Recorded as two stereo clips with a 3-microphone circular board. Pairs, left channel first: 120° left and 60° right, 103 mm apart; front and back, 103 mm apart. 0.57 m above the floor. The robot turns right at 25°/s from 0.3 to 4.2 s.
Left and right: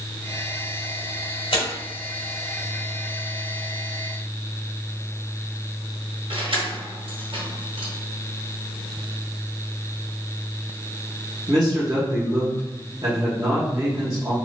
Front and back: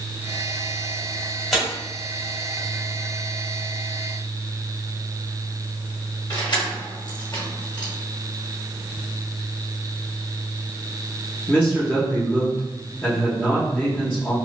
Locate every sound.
1.5 s tearing paper: 90° left, 1.5 m; by 1.7 s 95° left, 1.5 m
6.3 s keys jangling: 40° right, 1.2 m
11.5 s a man speaking: 65° right, 1.0 m